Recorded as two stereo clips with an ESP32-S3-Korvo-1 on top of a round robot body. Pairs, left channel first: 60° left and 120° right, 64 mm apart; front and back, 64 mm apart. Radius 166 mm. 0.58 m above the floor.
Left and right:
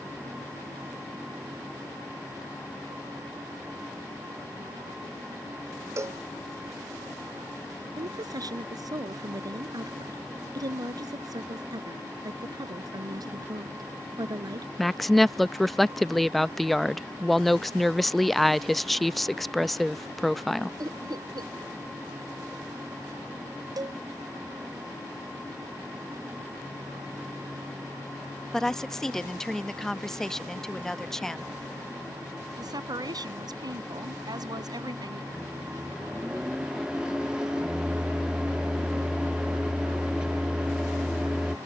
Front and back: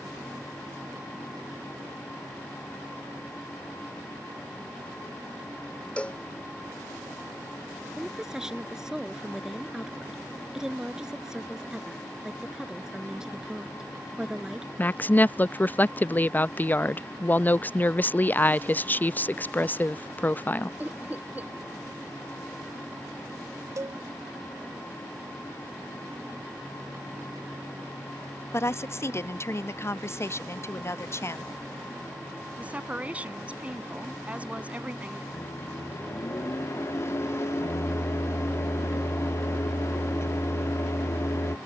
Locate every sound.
6.0 s a cowbell: 75° right
8.0 s a woman speaking: 100° right
14.8 s a woman speaking: 25° right
20.8 s laughter: 115° right
23.8 s a cowbell: 140° right
28.5 s a woman speaking: 20° right
32.6 s a woman speaking: 110° right
35.3 s a microwave: 45° right